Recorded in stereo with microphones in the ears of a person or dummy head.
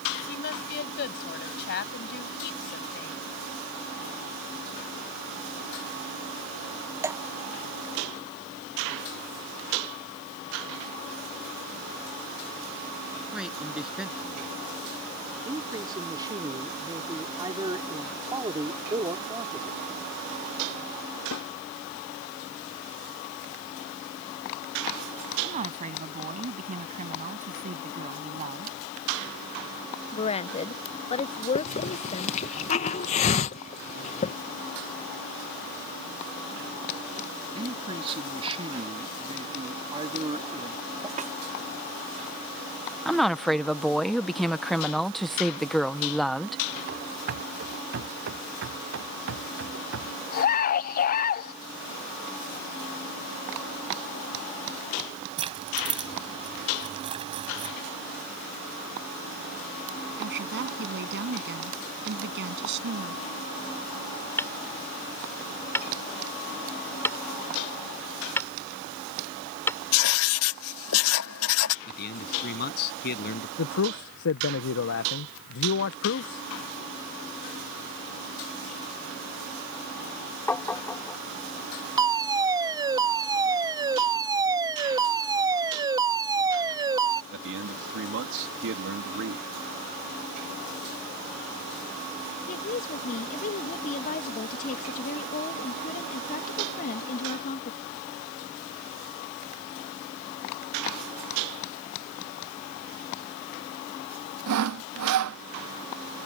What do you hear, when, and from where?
0.3 s a woman speaking: 55° left (ahead or behind)
7.0 s dripping: 20° right (ahead or behind)
13.3 s a man speaking: 10° right (ahead or behind)
15.4 s a man speaking: 25° right (ahead or behind)
21.3 s a snare drum: 70° left (ahead or behind)
25.4 s a woman speaking: 30° right (ahead or behind)
30.1 s a woman speaking: 30° left (ahead or behind)
31.6 s a hiss: 30° left (ahead or behind)
37.5 s a man speaking: 35° right (ahead or behind)
41.2 s a snare drum: 30° right (ahead or behind)
43.0 s a woman speaking: 5° left (ahead or behind)
46.9 s running footsteps: 40° right (ahead or behind); by 50.1 s 60° right (ahead or behind)
50.3 s a scream: 45° left (ahead or behind)
55.4 s keys jangling: 25° right (ahead or behind)
60.2 s a woman speaking: 65° right (ahead or behind)
64.4 s hammering: 15° left (ahead or behind)
69.9 s writing: 80° left
71.8 s a man speaking: 50° left (ahead or behind)
73.6 s a man speaking: 65° left (ahead or behind)
80.5 s tapping: 10° left (ahead or behind)
82.0 s a fire alarm: 25° right (ahead or behind)
87.3 s a man speaking: 80° right
92.5 s a woman speaking: 40° left (ahead or behind)
104.5 s sawing: 70° right (ahead or behind)